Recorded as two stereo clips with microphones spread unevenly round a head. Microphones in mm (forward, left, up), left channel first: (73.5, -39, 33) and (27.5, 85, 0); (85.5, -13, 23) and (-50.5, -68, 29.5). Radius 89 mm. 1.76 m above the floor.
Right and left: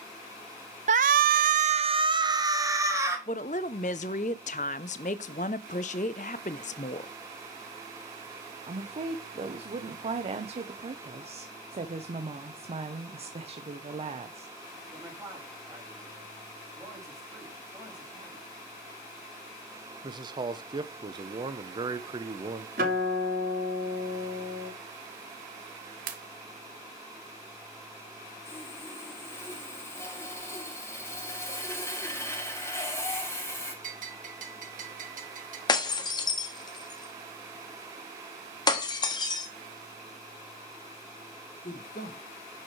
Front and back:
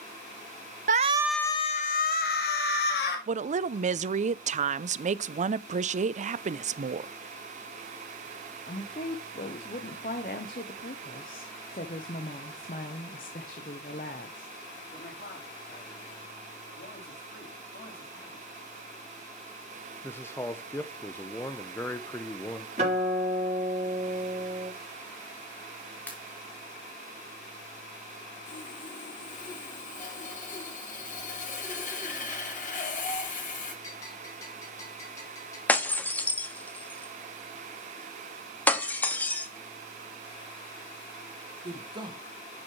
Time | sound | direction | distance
0.9 | a shout | 155° left | 0.6 m
3.3 | a woman speaking | 120° right | 0.5 m
8.7 | a woman speaking | 65° left | 0.9 m
14.9 | a man speaking | 35° left | 4.5 m
20.0 | a man speaking | 80° left | 0.7 m
22.8 | a guitar | 150° left | 4 m
26.1 | a pop | 105° left | 1.8 m
28.4 | sawing | 5° right | 5 m
33.8 | a bell | 95° left | 3 m
35.7 | breaking glass | 55° right | 1.5 m
41.6 | a man speaking | 100° right | 1.8 m